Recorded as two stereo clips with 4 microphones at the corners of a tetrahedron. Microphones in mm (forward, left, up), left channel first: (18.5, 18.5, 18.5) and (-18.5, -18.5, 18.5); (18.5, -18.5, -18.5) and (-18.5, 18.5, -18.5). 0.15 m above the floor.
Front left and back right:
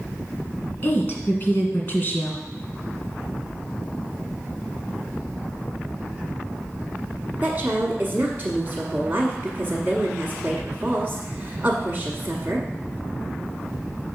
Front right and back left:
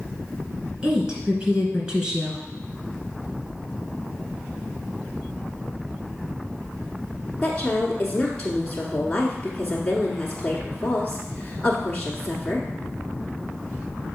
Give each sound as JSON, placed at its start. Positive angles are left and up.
{"t": 0.8, "sound": "a woman speaking", "azimuth_deg": 75, "distance_m": 1.9}
{"t": 7.4, "sound": "a woman speaking", "azimuth_deg": -115, "distance_m": 1.2}